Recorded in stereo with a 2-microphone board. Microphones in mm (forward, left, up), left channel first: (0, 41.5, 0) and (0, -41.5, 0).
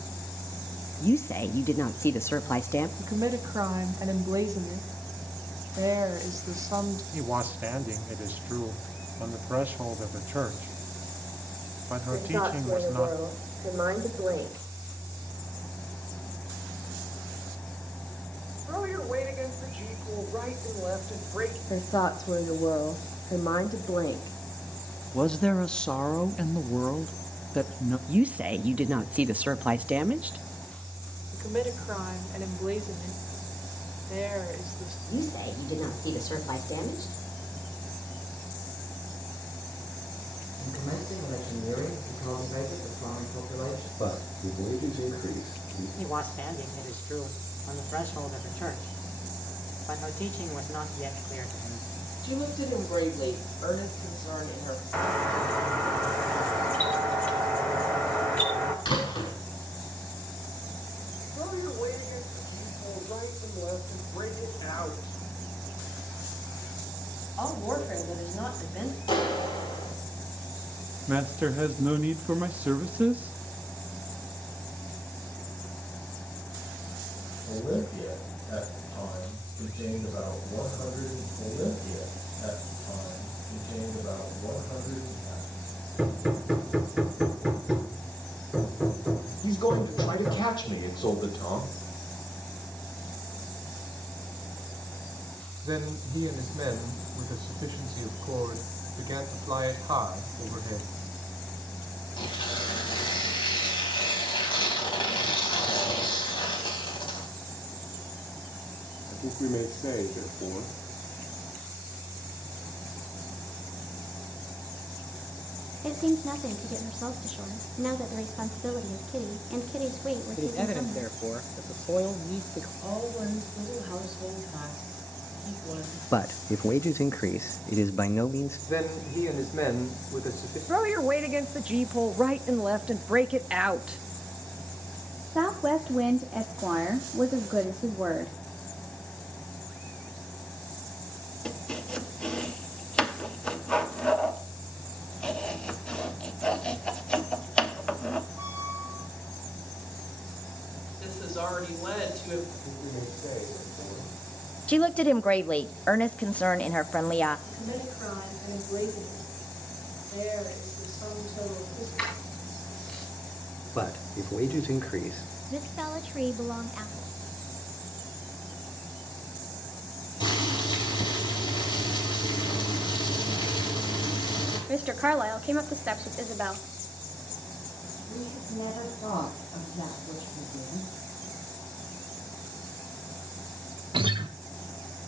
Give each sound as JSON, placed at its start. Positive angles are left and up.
{"t": 1.0, "sound": "a woman speaking", "side_deg": 30, "distance_m": 0.6}
{"t": 3.0, "sound": "a woman speaking", "side_deg": -45, "distance_m": 1.3}
{"t": 7.1, "sound": "a man speaking", "side_deg": -25, "distance_m": 1.1}
{"t": 12.1, "sound": "a woman speaking", "side_deg": -40, "distance_m": 2.5}
{"t": 18.7, "sound": "a woman speaking", "side_deg": -5, "distance_m": 2.5}
{"t": 21.7, "sound": "a woman speaking", "side_deg": 50, "distance_m": 1.2}
{"t": 25.1, "sound": "a woman speaking", "side_deg": 10, "distance_m": 0.6}
{"t": 28.1, "sound": "a woman speaking", "side_deg": -20, "distance_m": 0.6}
{"t": 31.3, "sound": "a woman speaking", "side_deg": -15, "distance_m": 2.0}
{"t": 35.1, "sound": "a woman speaking", "side_deg": 50, "distance_m": 2.5}
{"t": 40.6, "sound": "a man speaking", "side_deg": 60, "distance_m": 8.5}
{"t": 44.0, "sound": "a man speaking", "side_deg": 55, "distance_m": 3.0}
{"t": 46.0, "sound": "a man speaking", "side_deg": 20, "distance_m": 1.9}
{"t": 52.2, "sound": "a woman speaking", "side_deg": 65, "distance_m": 6.0}
{"t": 54.9, "sound": "a doorbell", "side_deg": 15, "distance_m": 4.0}
{"t": 58.9, "sound": "a door slam", "side_deg": 80, "distance_m": 4.5}
{"t": 61.4, "sound": "a woman speaking", "side_deg": 65, "distance_m": 3.5}
{"t": 67.4, "sound": "a woman speaking", "side_deg": 20, "distance_m": 5.0}
{"t": 69.1, "sound": "a clap", "side_deg": 80, "distance_m": 5.5}
{"t": 71.1, "sound": "a man speaking", "side_deg": -20, "distance_m": 0.7}
{"t": 77.5, "sound": "a man speaking", "side_deg": 35, "distance_m": 9.0}
{"t": 81.4, "sound": "a man speaking", "side_deg": 35, "distance_m": 8.5}
{"t": 86.0, "sound": "hammering", "side_deg": 0, "distance_m": 3.0}
{"t": 89.4, "sound": "a man speaking", "side_deg": 70, "distance_m": 4.0}
{"t": 95.6, "sound": "a man speaking", "side_deg": -65, "distance_m": 2.0}
{"t": 102.2, "sound": "tearing paper", "side_deg": 85, "distance_m": 3.0}
{"t": 109.1, "sound": "a man speaking", "side_deg": 50, "distance_m": 1.2}
{"t": 115.8, "sound": "a woman speaking", "side_deg": -5, "distance_m": 1.4}
{"t": 120.4, "sound": "a man speaking", "side_deg": 15, "distance_m": 0.5}
{"t": 122.8, "sound": "a woman speaking", "side_deg": -5, "distance_m": 3.5}
{"t": 126.1, "sound": "a man speaking", "side_deg": 35, "distance_m": 0.5}
{"t": 128.7, "sound": "a man speaking", "side_deg": 40, "distance_m": 2.0}
{"t": 130.7, "sound": "a woman speaking", "side_deg": -10, "distance_m": 0.7}
{"t": 135.3, "sound": "a woman speaking", "side_deg": -10, "distance_m": 0.9}
{"t": 141.4, "sound": "chopping", "side_deg": 15, "distance_m": 0.8}
{"t": 148.4, "sound": "a squeak", "side_deg": -25, "distance_m": 1.8}
{"t": 151.0, "sound": "a woman speaking", "side_deg": 15, "distance_m": 6.5}
{"t": 152.5, "sound": "a man speaking", "side_deg": 65, "distance_m": 3.0}
{"t": 154.7, "sound": "a woman speaking", "side_deg": 15, "distance_m": 0.6}
{"t": 157.5, "sound": "a woman speaking", "side_deg": 50, "distance_m": 9.5}
{"t": 162.0, "sound": "keys jangling", "side_deg": 15, "distance_m": 10.0}
{"t": 163.8, "sound": "a man speaking", "side_deg": 20, "distance_m": 1.6}
{"t": 165.5, "sound": "a woman speaking", "side_deg": -5, "distance_m": 0.7}
{"t": 170.2, "sound": "boiling", "side_deg": 80, "distance_m": 7.0}
{"t": 174.7, "sound": "a woman speaking", "side_deg": -15, "distance_m": 1.2}
{"t": 178.1, "sound": "a woman speaking", "side_deg": 80, "distance_m": 5.0}
{"t": 183.9, "sound": "a guitar", "side_deg": -80, "distance_m": 0.7}